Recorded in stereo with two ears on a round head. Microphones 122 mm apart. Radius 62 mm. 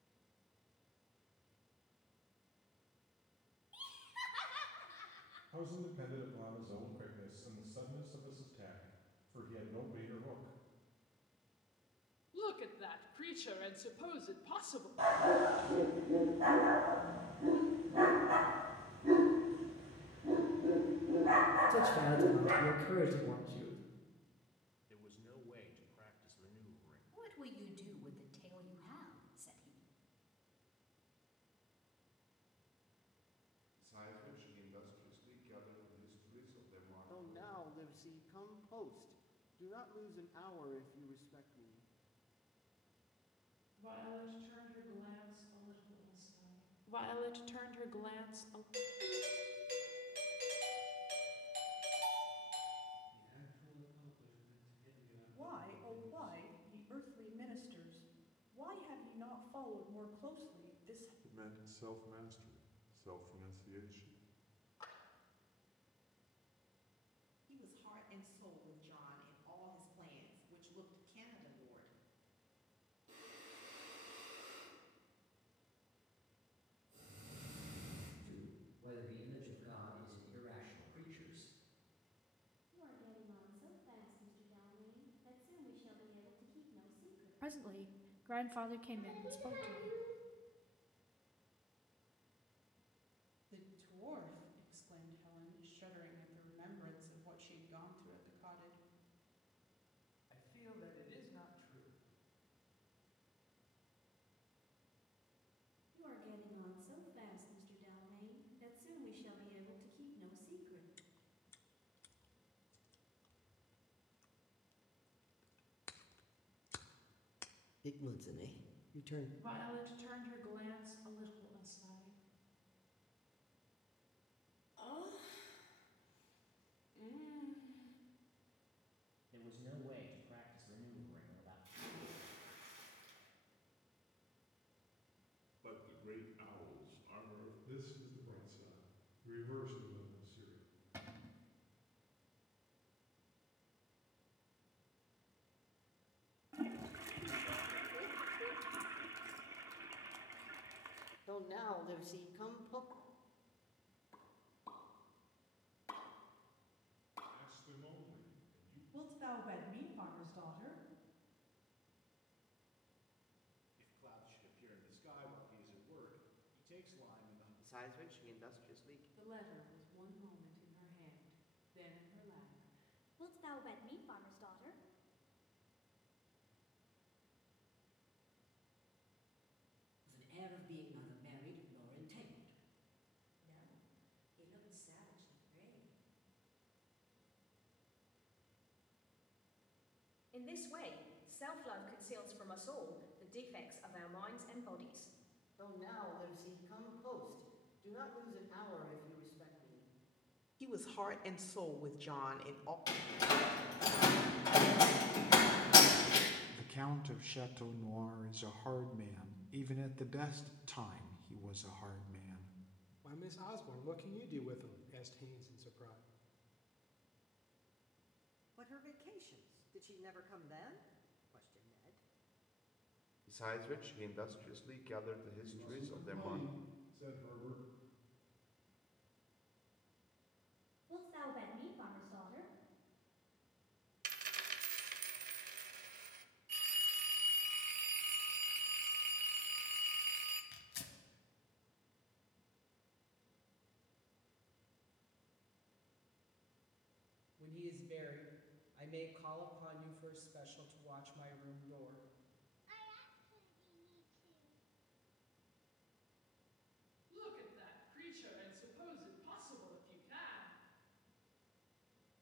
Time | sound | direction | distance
3.7 | laughter | 15° right (ahead or behind) | 2 m
5.5 | a man speaking | 55° right (ahead or behind) | 2.0 m
12.3 | a woman speaking | 40° left (ahead or behind) | 1.0 m
15.0 | a dog barking | 45° right (ahead or behind) | 3.5 m
21.7 | a man speaking | 25° left (ahead or behind) | 2.5 m
24.9 | a man speaking | 15° left (ahead or behind) | 1.6 m
27.1 | a woman speaking | centre (ahead or behind) | 3 m
33.8 | a man speaking | 55° right (ahead or behind) | 4.5 m
37.1 | a man speaking | 25° left (ahead or behind) | 0.8 m
43.8 | a woman speaking | 70° right (ahead or behind) | 5.5 m
46.9 | a woman speaking | 45° left (ahead or behind) | 1.0 m
48.7 | a doorbell | 65° right (ahead or behind) | 4 m
53.1 | a man speaking | 60° right (ahead or behind) | 7.5 m
55.3 | a woman speaking | 25° right (ahead or behind) | 2.5 m
61.2 | a man speaking | 25° right (ahead or behind) | 1.3 m
64.8 | a clap | 25° left (ahead or behind) | 3.5 m
67.5 | a woman speaking | 70° right (ahead or behind) | 4 m
73.1 | breathing | 60° right (ahead or behind) | 4 m
78.2 | a man speaking | 60° right (ahead or behind) | 5.5 m
82.7 | a woman speaking | 35° right (ahead or behind) | 3 m
87.4 | a woman speaking | 15° right (ahead or behind) | 0.7 m
89.0 | singing | 50° right (ahead or behind) | 4.5 m
93.5 | a woman speaking | 50° right (ahead or behind) | 2.5 m
100.3 | a man speaking | 35° left (ahead or behind) | 3.5 m
105.9 | a woman speaking | 60° right (ahead or behind) | 4.5 m
111.0 | chewing | 15° left (ahead or behind) | 0.5 m
117.8 | a man speaking | 50° left (ahead or behind) | 1.1 m
119.4 | a woman speaking | 20° right (ahead or behind) | 4.5 m
124.8 | laughter | 40° left (ahead or behind) | 3 m
129.3 | a man speaking | 50° right (ahead or behind) | 2 m
131.7 | a splash | 45° right (ahead or behind) | 3 m
135.6 | a man speaking | 70° right (ahead or behind) | 4.5 m
137.7 | a man speaking | 80° right | 7 m
140.9 | a cupboard door | 20° right (ahead or behind) | 1.2 m
146.5 | a toilet flushing | 25° right (ahead or behind) | 0.5 m
151.3 | a man speaking | 45° left (ahead or behind) | 1.1 m
152.9 | a pop | 20° left (ahead or behind) | 4.5 m
157.3 | a man speaking | 50° right (ahead or behind) | 7 m
158.9 | a woman speaking | 60° right (ahead or behind) | 2.5 m
163.8 | a man speaking | 60° right (ahead or behind) | 3.5 m
167.6 | a man speaking | 10° left (ahead or behind) | 1.5 m
169.2 | a woman speaking | 40° right (ahead or behind) | 3.5 m
173.2 | a woman speaking | 40° left (ahead or behind) | 1.3 m
180.1 | a man speaking | 50° right (ahead or behind) | 4 m
183.4 | a woman speaking | 60° right (ahead or behind) | 6.5 m
190.3 | a man speaking | 10° left (ahead or behind) | 2.5 m
195.6 | a man speaking | 25° left (ahead or behind) | 5.5 m
200.6 | a woman speaking | 5° left (ahead or behind) | 1.1 m
202.9 | a door slam | 30° left (ahead or behind) | 2.5 m
206.5 | a man speaking | 10° right (ahead or behind) | 0.8 m
213.0 | a man speaking | 25° left (ahead or behind) | 1.2 m
218.6 | a man speaking | 20° right (ahead or behind) | 0.8 m
223.3 | a man speaking | 10° left (ahead or behind) | 1.3 m
225.4 | a man speaking | 55° right (ahead or behind) | 5 m
230.9 | a woman speaking | 50° right (ahead or behind) | 2 m
234.0 | a dropped coin | 60° right (ahead or behind) | 0.7 m
236.5 | a phone ringing | 50° right (ahead or behind) | 0.9 m
240.5 | tearing paper | 75° left (ahead or behind) | 1.4 m
247.4 | a woman speaking | 55° right (ahead or behind) | 1.8 m
252.7 | a child speaking | 50° right (ahead or behind) | 0.8 m
257.1 | a woman speaking | 75° right (ahead or behind) | 6.5 m